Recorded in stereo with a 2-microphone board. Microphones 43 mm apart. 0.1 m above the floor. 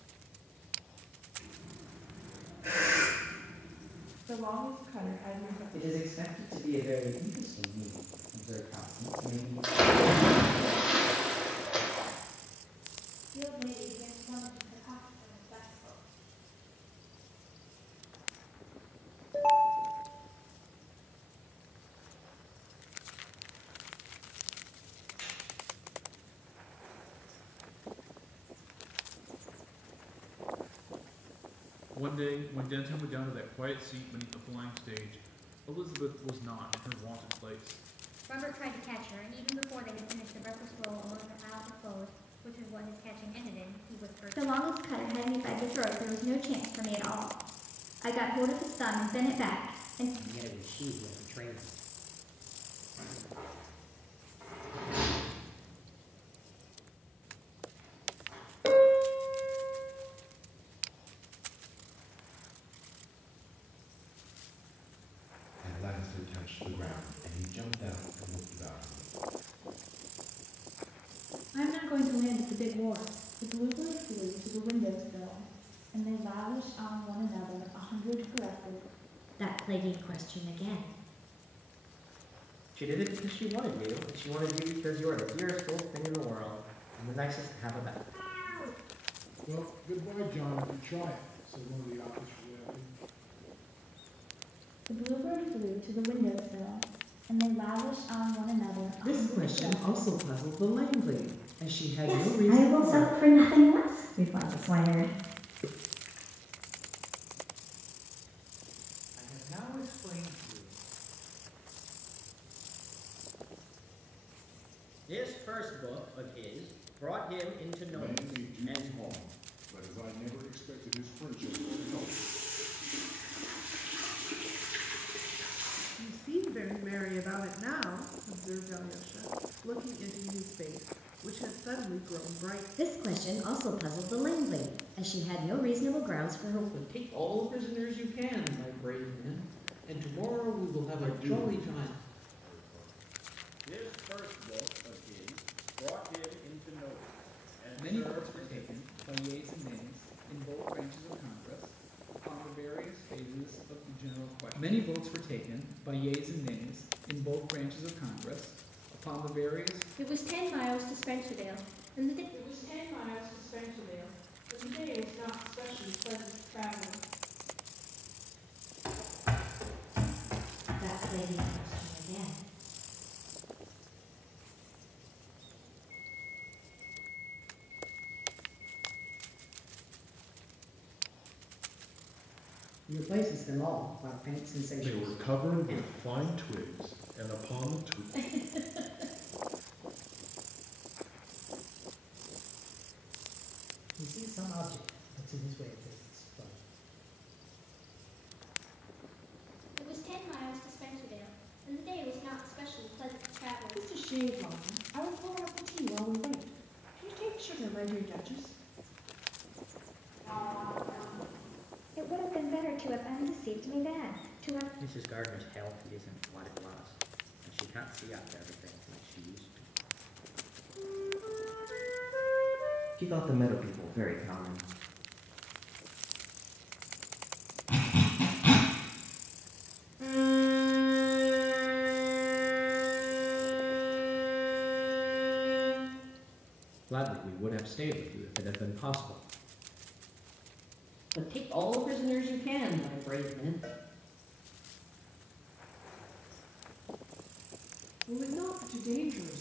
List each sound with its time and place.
1.4 s breathing: 75° right (ahead or behind), 3 m
4.3 s a woman speaking: 60° right (ahead or behind), 3.5 m
5.7 s a man speaking: 45° right (ahead or behind), 2.5 m
9.6 s a splash: 20° right (ahead or behind), 1.8 m
13.3 s a woman speaking: 30° right (ahead or behind), 4 m
19.3 s a ringtone: 25° right (ahead or behind), 1.4 m
25.1 s tearing paper: 10° left (ahead or behind), 4 m
31.9 s a man speaking: 20° right (ahead or behind), 1.1 m
38.3 s a woman speaking: 10° left (ahead or behind), 1.7 m
44.4 s a woman speaking: 10° left (ahead or behind), 1.1 m
50.2 s a man speaking: 40° left (ahead or behind), 1.4 m
53.0 s a rattle: 30° right (ahead or behind), 4 m
58.6 s a piano: 30° right (ahead or behind), 2 m
65.6 s a man speaking: 25° left (ahead or behind), 3.5 m
71.5 s a woman speaking: 15° left (ahead or behind), 1.3 m
73.4 s a woman speaking: 55° right (ahead or behind), 2 m
79.4 s a woman speaking: 10° left (ahead or behind), 1.2 m
82.8 s a man speaking: 10° right (ahead or behind), 1.8 m
88.0 s a cat meowing: 5° right (ahead or behind), 4 m
89.5 s a man speaking: 40° left (ahead or behind), 1.8 m
94.9 s a woman speaking: 40° right (ahead or behind), 2 m
99.0 s a woman speaking: 20° left (ahead or behind), 1.3 m
102.1 s a woman speaking: 55° right (ahead or behind), 3.5 m
105.6 s a splash: 50° right (ahead or behind), 0.7 m
109.2 s a man speaking: 40° right (ahead or behind), 2.5 m
115.1 s a man speaking: centre (ahead or behind), 1.3 m
117.9 s a man speaking: 25° right (ahead or behind), 3 m
121.4 s a running tap: 40° right (ahead or behind), 2 m
126.0 s a woman speaking: 10° left (ahead or behind), 1.1 m
132.8 s a woman speaking: centre (ahead or behind), 1.1 m
136.7 s a woman speaking: 15° left (ahead or behind), 2 m
141.0 s a man speaking: 25° right (ahead or behind), 1.7 m
143.7 s a man speaking: 40° left (ahead or behind), 1.4 m
147.8 s a man speaking: 30° left (ahead or behind), 1.3 m
154.6 s a man speaking: 25° left (ahead or behind), 1.4 m
160.0 s a woman speaking: 35° right (ahead or behind), 1.5 m
162.3 s a woman speaking: 20° left (ahead or behind), 3.5 m
168.8 s running footsteps: 40° right (ahead or behind), 1.4 m; by 171.8 s 70° right (ahead or behind), 3.5 m
170.8 s a woman speaking: 35° right (ahead or behind), 2.5 m
175.9 s a microwave: 45° right (ahead or behind), 3.5 m
182.9 s a man speaking: 5° left (ahead or behind), 2 m
184.8 s a man speaking: 25° right (ahead or behind), 1.4 m
188.1 s a giggle: 35° right (ahead or behind), 1.9 m
194.0 s a man speaking: 35° left (ahead or behind), 1.8 m
199.8 s a woman speaking: 20° right (ahead or behind), 3 m
203.8 s a woman speaking: 5° left (ahead or behind), 3 m
210.2 s a sliding door: 50° left (ahead or behind), 1.3 m
212.0 s a woman speaking: 15° left (ahead or behind), 1.9 m
214.8 s a man speaking: 5° right (ahead or behind), 1.2 m
220.8 s a flute: 65° left (ahead or behind), 1.1 m
223.0 s a man speaking: 45° right (ahead or behind), 1.4 m
227.7 s a zipper: 40° left (ahead or behind), 1.7 m
230.0 s a violin: 40° right (ahead or behind), 1.8 m
236.9 s a man speaking: 10° left (ahead or behind), 1.2 m
241.2 s a woman speaking: 20° left (ahead or behind), 2.5 m
243.6 s a cowbell: 10° right (ahead or behind), 1.9 m
248.1 s a woman speaking: 20° left (ahead or behind), 1.6 m